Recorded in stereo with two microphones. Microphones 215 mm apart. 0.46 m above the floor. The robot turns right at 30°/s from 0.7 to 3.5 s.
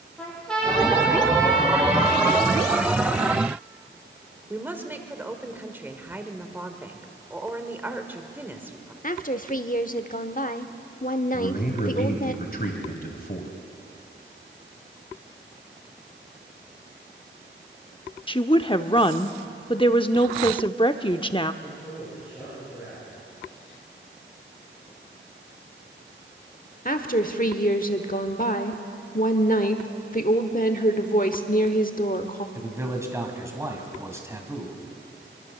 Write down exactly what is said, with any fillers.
We must make for the open country and hide in the fog bank, or in the arch of Finis. After three years had gone by, one night the old man retreated into the fort. She would have run, but there was no place of refuge now. After three years had gone by, one night the old man heard a voice near his door call. To the village doctor's wife was taboo.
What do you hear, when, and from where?
0.2 s a trumpet: 175° left, 5 m; by 2.6 s 125° right, 5 m
4.5 s a woman speaking: 10° right (ahead or behind), 1.7 m
9.0 s a woman speaking: 40° left (ahead or behind), 0.9 m
11.3 s a man speaking: 45° left (ahead or behind), 2 m
18.3 s a woman speaking: 25° left (ahead or behind), 0.7 m
21.6 s a man speaking: 10° right (ahead or behind), 9.5 m
26.9 s a woman speaking: 40° left (ahead or behind), 1.2 m
32.5 s a man speaking: 15° right (ahead or behind), 3 m